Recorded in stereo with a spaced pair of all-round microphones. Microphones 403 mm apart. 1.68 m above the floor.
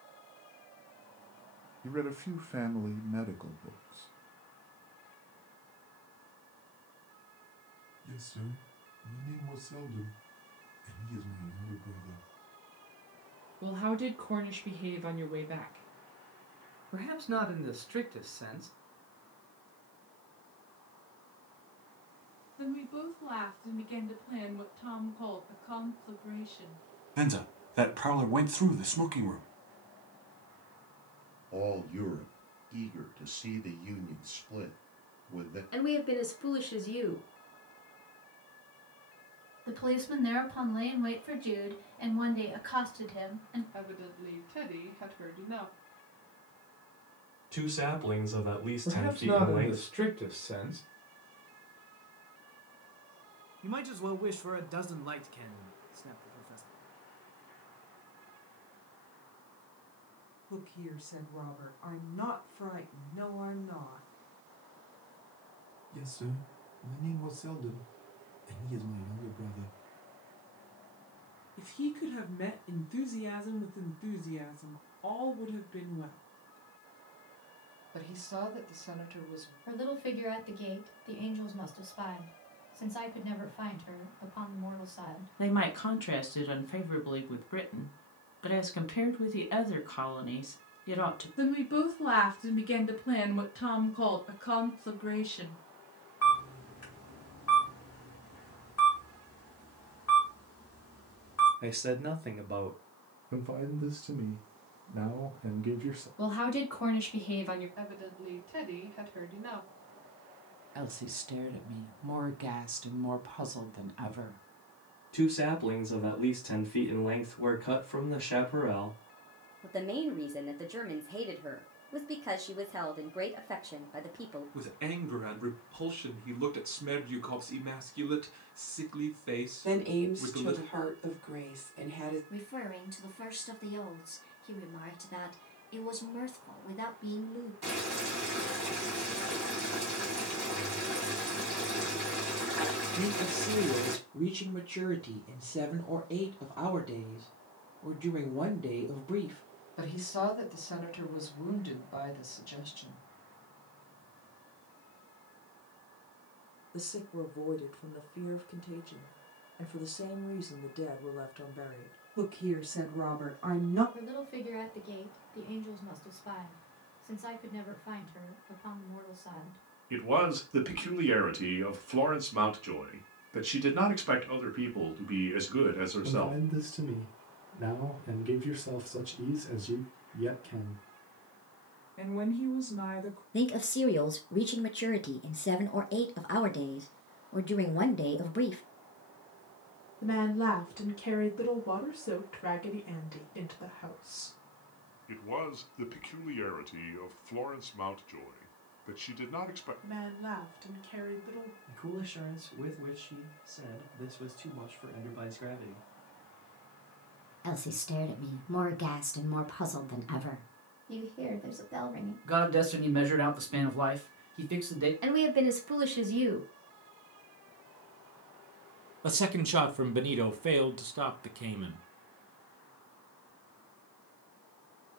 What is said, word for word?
He read a few family medical books. Yes, sir. My name was Seldom, and he is my younger brother. Well, how did Cornish behave on your way back? Perhaps not in the strictest sense. Then we both laughed and began to plan what Tom called a conflagration. Venza, that prowler went through the smoking room. All Europe eager to see the Union split with the... And we have been as foolish as you. The policeman thereupon lay in wait for Jude, and one day accosted him, and evidently Teddy had heard enough. Two saplings of at least Perhaps ten feet in length. Perhaps not in the strictest sense. You might as well wish for a dozen light cannon, snapped the professor. Look here, said Robert. I'm not frightened. No, I'm not. Yes, sir. My name was Seldom, and he is my younger brother. If he could have met enthusiasm with enthusiasm, all would have been well. But he saw that the senator was... Her little figure at the gate, the angels must have spied, since I could never find her upon the mortal side. They might contrast it unfavorably with Britain, but as compared with the other colonies, it ought to... Then we both laughed and began to plan what Tom called a conflagration. I said nothing about... Confide this to me, now, and give yourself... Well, how did Cornish behave on your... Evidently, Teddy had heard enough. Elsie stared at me, more aghast and more puzzled than ever. Two saplings of at least ten feet in length were cut from the chaparral. But the main reason that the Germans hated her was because she was held in great affection by the people. With anger and repulsion, he looked at Smerdyukov's emasculate, sickly face. Then Ames took little... heart of grace and had it... Referring to the first of the oaths, he remarked that it was mirthful without being lewd. Think of cereals reaching maturity in seven or eight of our days, or during one day of brief. But he saw that the senator was wounded by the suggestion. The sick were avoided from the fear of contagion, and for the same reason the dead were left unburied. Look here, said Robert, I'm not... Her little figure at the gate, the angels must have spied, since I could never find her upon the mortal side. It was the peculiarity of Florence Mountjoy that she did not expect other people to be as good as herself. Confide this to me, now, and give yourself such ease as you yet can. And when he was neither... Think of cereals reaching maturity in seven or eight of our days, or during one day of brief. The man laughed and carried little water-soaked Raggedy Andy into the house. It was the peculiarity of Florence Mountjoy that she did not expect... The man laughed and carried little... The cool assurance with which she said this was too much for Enderby's gravity. Elsie stared at me, more aghast and more puzzled than ever. You hear there's a bell ringing. God of Destiny measured out the span of life. He fixed the date... And we have been as foolish as you. A second shot from Benito failed to stop the Cayman.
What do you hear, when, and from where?
1.8 s a man speaking: 5° right (ahead or behind), 0.5 m
8.0 s a man speaking: 75° right (ahead or behind), 1.6 m
13.6 s a woman speaking: 30° right (ahead or behind), 0.5 m
16.9 s a man speaking: 40° right (ahead or behind), 0.7 m
22.6 s a woman speaking: 55° left (ahead or behind), 1.3 m
27.2 s a man speaking: 80° right, 0.7 m
31.5 s a man speaking: 20° right (ahead or behind), 0.9 m
35.7 s a woman speaking: 35° left (ahead or behind), 0.7 m
39.7 s a woman speaking: 75° right (ahead or behind), 1.5 m
43.7 s a woman speaking: 60° right (ahead or behind), 0.8 m
47.5 s a man speaking: 45° right (ahead or behind), 1.5 m
48.9 s a man speaking: 15° right (ahead or behind), 0.9 m
53.6 s a man speaking: 45° right (ahead or behind), 0.5 m
60.5 s a woman speaking: 55° left (ahead or behind), 0.9 m
65.9 s a man speaking: 70° right (ahead or behind), 1.7 m
71.6 s a woman speaking: 35° left (ahead or behind), 0.5 m
77.9 s a woman speaking: 65° right (ahead or behind), 0.9 m
79.7 s a woman speaking: 85° left, 1.2 m
85.4 s a woman speaking: 55° left (ahead or behind), 0.8 m
91.4 s a woman speaking: 30° left (ahead or behind), 1.0 m
96.2 s a camera shutter: 35° left (ahead or behind), 1.5 m
101.6 s a man speaking: 25° right (ahead or behind), 0.7 m
103.3 s a man speaking: 55° right (ahead or behind), 0.6 m
106.2 s a woman speaking: 40° left (ahead or behind), 1.1 m
107.8 s a woman speaking: 70° right (ahead or behind), 1.6 m
110.8 s a woman speaking: 80° right, 0.7 m
115.1 s a man speaking: 80° left, 1.2 m
119.6 s a woman speaking: 10° right (ahead or behind), 0.6 m
124.5 s a man speaking: 45° right (ahead or behind), 1.0 m
129.6 s a woman speaking: 85° right, 1.5 m
132.3 s a woman speaking: 25° left (ahead or behind), 0.8 m
137.6 s boiling: 70° right (ahead or behind), 1.5 m
143.0 s a woman speaking: 10° right (ahead or behind), 0.8 m
149.8 s a woman speaking: 65° left (ahead or behind), 1.0 m
156.7 s a woman speaking: 40° left (ahead or behind), 0.7 m
162.2 s a woman speaking: 65° right (ahead or behind), 1.4 m
163.9 s a woman speaking: 25° left (ahead or behind), 1.2 m
169.9 s a man speaking: 50° right (ahead or behind), 0.9 m
176.0 s a man speaking: 30° right (ahead or behind), 1.7 m
182.0 s a woman speaking: 25° left (ahead or behind), 0.7 m
183.3 s a woman speaking: 30° left (ahead or behind), 0.5 m
190.0 s a woman speaking: 50° left (ahead or behind), 1.0 m
195.1 s a man speaking: 60° left (ahead or behind), 0.5 m
199.8 s a woman speaking: 75° right (ahead or behind), 1.0 m
201.7 s a man speaking: 45° right (ahead or behind), 1.2 m
207.4 s a woman speaking: 40° left (ahead or behind), 0.7 m
210.9 s a woman speaking: 15° left (ahead or behind), 1.3 m
212.2 s a man speaking: 45° right (ahead or behind), 0.9 m
215.0 s a woman speaking: 60° right (ahead or behind), 0.8 m
219.0 s a man speaking: 55° right (ahead or behind), 0.5 m